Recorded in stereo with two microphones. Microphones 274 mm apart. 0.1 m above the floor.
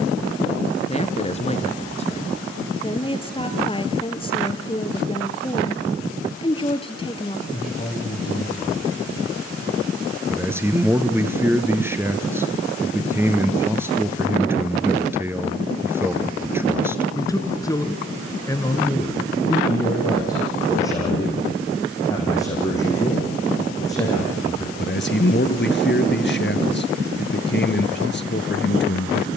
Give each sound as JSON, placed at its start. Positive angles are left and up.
{"t": 0.9, "sound": "a man speaking", "side_deg": 25, "distance_m": 1.3}
{"t": 2.8, "sound": "a woman speaking", "side_deg": 20, "distance_m": 1.7}
{"t": 7.5, "sound": "a man speaking", "side_deg": 15, "distance_m": 9.0}
{"t": 10.3, "sound": "a man speaking", "side_deg": -10, "distance_m": 1.5}
{"t": 17.1, "sound": "a man speaking", "side_deg": 10, "distance_m": 1.7}
{"t": 19.5, "sound": "a man speaking", "side_deg": 10, "distance_m": 5.5}
{"t": 24.8, "sound": "a man speaking", "side_deg": 40, "distance_m": 1.4}